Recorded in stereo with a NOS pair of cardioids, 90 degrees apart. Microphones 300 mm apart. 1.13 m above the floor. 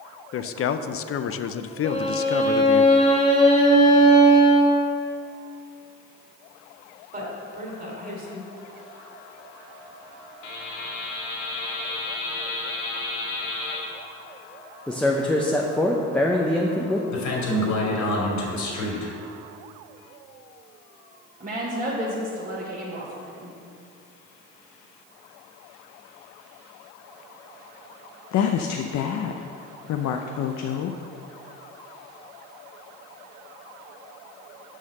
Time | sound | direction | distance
0.3 | a man speaking | 45° left | 0.6 m
1.8 | a violin | 20° left | 1.9 m
7.1 | a woman speaking | 30° right | 3 m
10.4 | a buzzer | 65° left | 2 m
14.9 | a man speaking | 5° left | 0.8 m
17.1 | a man speaking | 70° left | 3 m
21.4 | a woman speaking | 25° right | 1.6 m
28.3 | a woman speaking | 65° left | 0.6 m